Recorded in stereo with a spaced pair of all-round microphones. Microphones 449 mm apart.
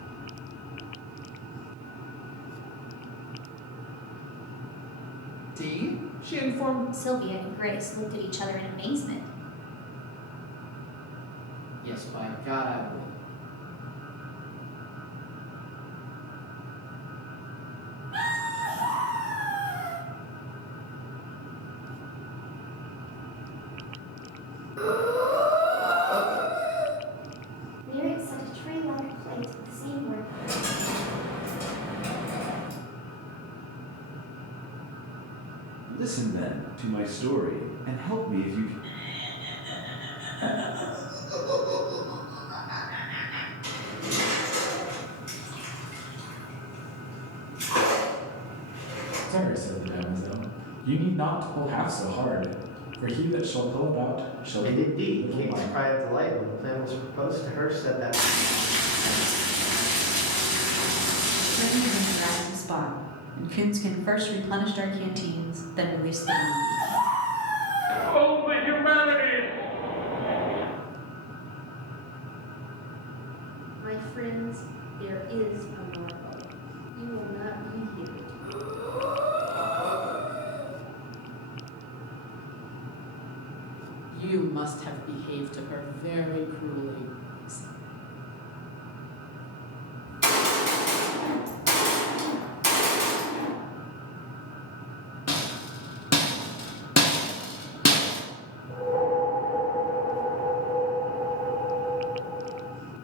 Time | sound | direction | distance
5.6 | a woman speaking | 5° left (ahead or behind) | 0.9 m
6.9 | a woman speaking | 50° left (ahead or behind) | 0.7 m
11.8 | a man speaking | 50° right (ahead or behind) | 1.6 m
18.1 | laughter | 30° right (ahead or behind) | 0.6 m
24.8 | breathing | 5° right (ahead or behind) | 0.6 m
27.9 | a woman speaking | 20° right (ahead or behind) | 1.2 m
30.3 | a dropped coin | 5° left (ahead or behind) | 1.5 m
35.9 | a man speaking | 50° right (ahead or behind) | 0.5 m
38.8 | laughter | 50° right (ahead or behind) | 1.9 m
43.6 | cutlery clinking | 40° right (ahead or behind) | 1.5 m
49.3 | a man speaking | 60° right (ahead or behind) | 0.7 m
54.6 | a man speaking | 30° left (ahead or behind) | 1.3 m
58.1 | boiling | 40° right (ahead or behind) | 1.2 m
61.4 | a woman speaking | 60° right (ahead or behind) | 0.7 m
66.3 | laughter | 40° left (ahead or behind) | 1.5 m
67.9 | a shout | 15° left (ahead or behind) | 1.0 m
73.8 | a woman speaking | 30° right (ahead or behind) | 1.0 m
78.4 | breathing | 5° right (ahead or behind) | 1.2 m
84.1 | a woman speaking | 65° left (ahead or behind) | 0.7 m
90.1 | a gunshot | 45° right (ahead or behind) | 1.2 m
95.3 | a rattle | 35° left (ahead or behind) | 0.6 m
98.7 | a whoosh | 15° left (ahead or behind) | 0.8 m